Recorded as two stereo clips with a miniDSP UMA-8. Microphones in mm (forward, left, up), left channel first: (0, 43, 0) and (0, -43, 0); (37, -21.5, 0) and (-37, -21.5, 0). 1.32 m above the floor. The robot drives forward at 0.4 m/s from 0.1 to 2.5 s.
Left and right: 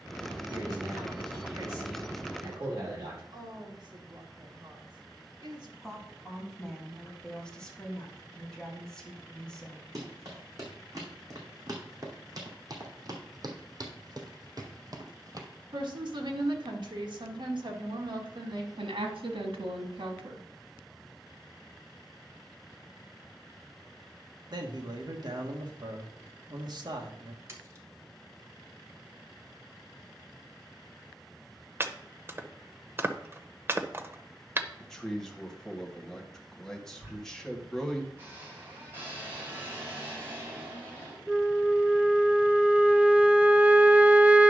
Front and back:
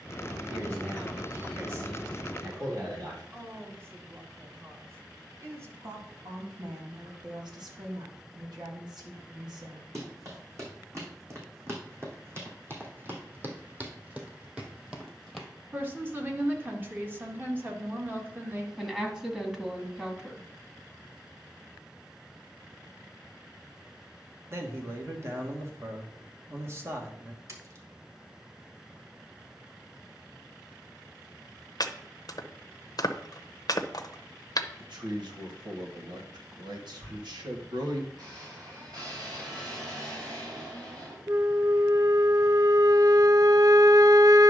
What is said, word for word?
Oh là là là. Oh, c'est beau à qualcosa. Is Buck Ant-Man never fails to spring up when the dragon's teeth ring so? Persons living in the country sometimes have more milk than they can accidental encounter. Then he laid her down on the fur on the side. The trees were full of electric lights which shed brilliant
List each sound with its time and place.
0.5 s a man speaking: 125° right, 4 m; by 3.2 s 135° right, 4.5 m
3.3 s a woman speaking: 125° right, 2 m
5.8 s a woman speaking: 170° left, 2.5 m
9.9 s running footsteps: 135° right, 4 m; by 15.5 s 95° right, 1.7 m
15.7 s a woman speaking: 115° right, 1.8 m
18.8 s a woman speaking: 100° right, 2 m
24.5 s a man speaking: 125° right, 1.5 m
27.5 s a splash: 140° right, 1.8 m
31.8 s chopping: 30° right, 0.7 m
34.8 s a man speaking: 175° left, 1.7 m
37.0 s a squeak: 150° right, 4 m
41.3 s a flute: 160° right, 0.6 m